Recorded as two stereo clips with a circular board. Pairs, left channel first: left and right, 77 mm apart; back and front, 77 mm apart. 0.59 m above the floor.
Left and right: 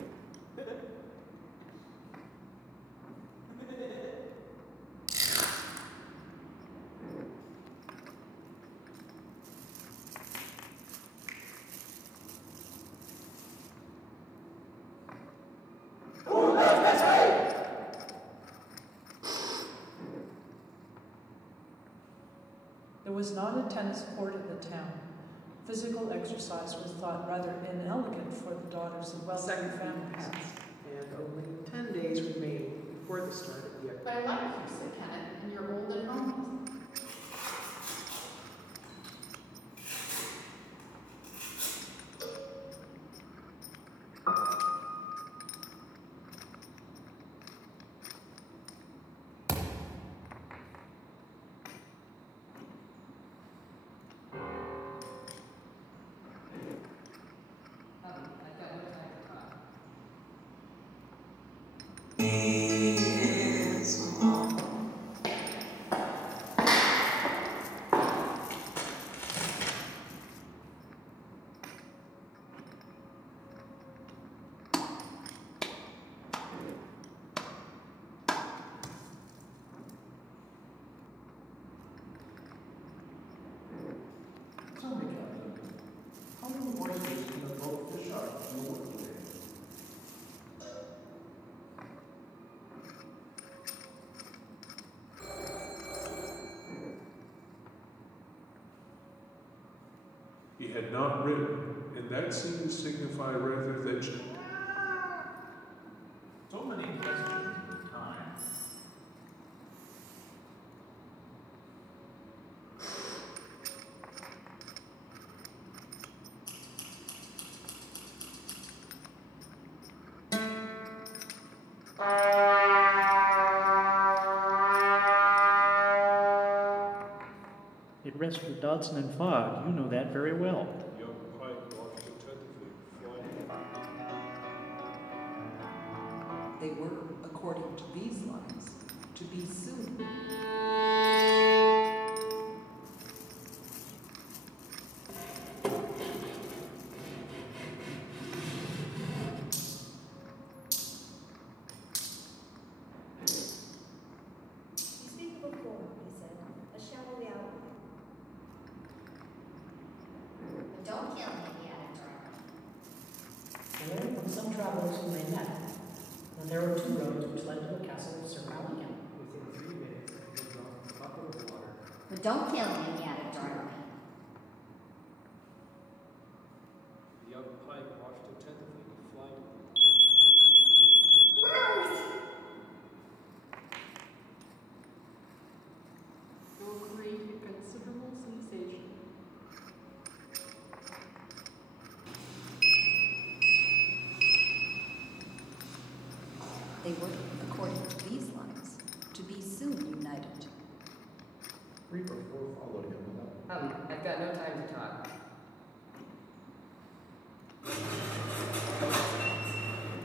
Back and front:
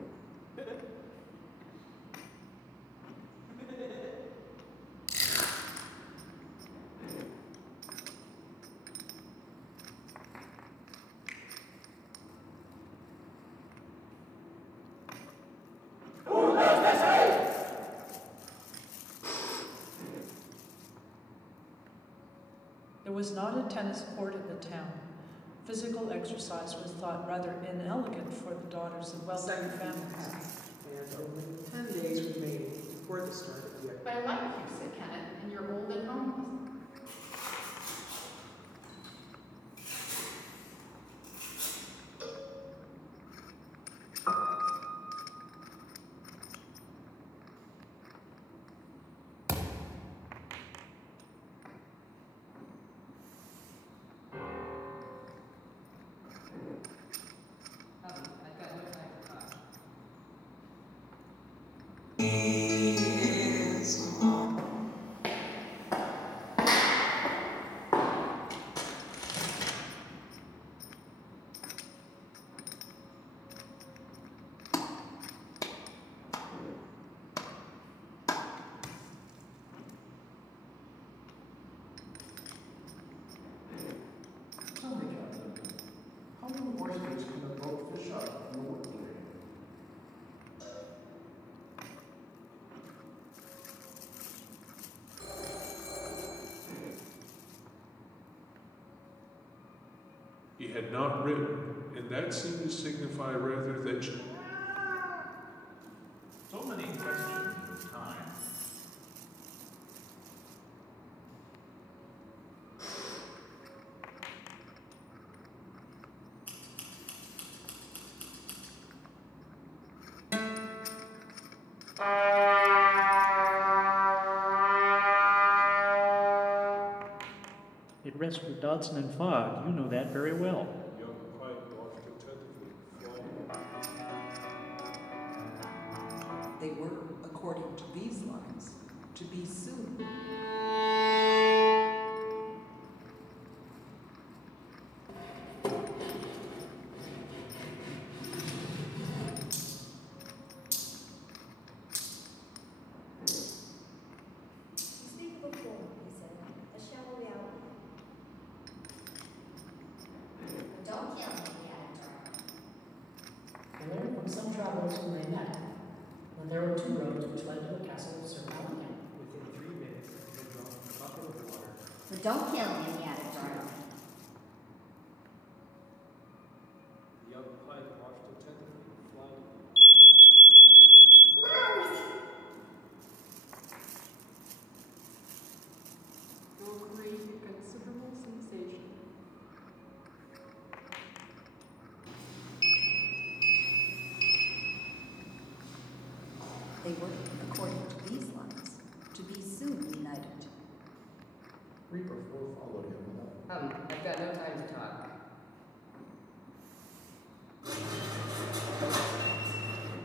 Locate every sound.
0.6 s laughter: 120° left, 1.4 m; by 4.2 s 100° left, 3.5 m
5.1 s crushing: 135° right, 1.1 m
11.3 s a finger snap: 80° right, 1.1 m
16.3 s a shout: 50° left, 1.1 m
19.2 s breathing: 120° right, 0.6 m
23.1 s a woman speaking: 90° right, 1.1 m
29.3 s a woman speaking: 20° left, 1.5 m
34.0 s a woman speaking: 110° left, 3 m
37.1 s tearing paper: 160° left, 2.5 m
42.2 s a cowbell: 70° left, 1.3 m
44.3 s a piano: 115° left, 1.5 m
49.5 s a thud: 45° right, 0.9 m
54.3 s a piano: 60° left, 4 m
58.0 s a man speaking: 90° left, 4 m
62.2 s a guitar: 145° right, 0.6 m
64.6 s footsteps: 95° left, 1.7 m; by 68.3 s 155° right, 2 m
68.5 s crumpling: 145° left, 0.9 m
74.7 s a clap: 170° left, 0.6 m
78.6 s a crack: 80° right, 0.8 m
84.7 s a man speaking: 50° left, 3 m
90.6 s a cowbell: 155° left, 3.5 m
95.2 s a phone ringing: 15° left, 2.5 m
100.6 s a man speaking: 80° left, 1.1 m
104.2 s a cat meowing: 55° left, 1.3 m
106.5 s a man speaking: 80° left, 2.5 m
108.4 s a doorbell: 135° left, 2.5 m
112.8 s breathing: 135° left, 1.6 m
116.5 s scissors: 110° left, 2 m
120.3 s a guitar: 65° left, 0.9 m
122.0 s a trumpet: 100° left, 2 m
128.0 s a man speaking: 125° left, 0.6 m
130.9 s a man speaking: 165° left, 1.4 m
133.5 s a piano: 135° right, 1.2 m
136.6 s a woman speaking: 145° left, 1.5 m
140.0 s a violin: 145° left, 1.8 m
145.1 s cutlery clinking: 175° left, 1.3 m
149.5 s a dropped coin: 55° left, 1.9 m
155.0 s a woman speaking: 165° right, 2.5 m
160.7 s a woman speaking: 170° right, 4 m
163.8 s a man speaking: 25° left, 2.5 m
169.2 s a man speaking: 120° left, 1.7 m
172.1 s a woman speaking: 45° left, 0.9 m
177.2 s a man speaking: 175° right, 1.5 m
179.8 s an alarm: 155° right, 0.7 m
181.4 s a child speaking: 145° left, 3.5 m
186.6 s a woman speaking: 35° left, 1.3 m
192.1 s a sliding door: 175° right, 1.3 m
196.8 s a woman speaking: 175° left, 1.0 m
201.9 s a man speaking: 160° left, 1.9 m
203.5 s a man speaking: 150° right, 1.7 m
207.6 s a squeak: 20° left, 1.5 m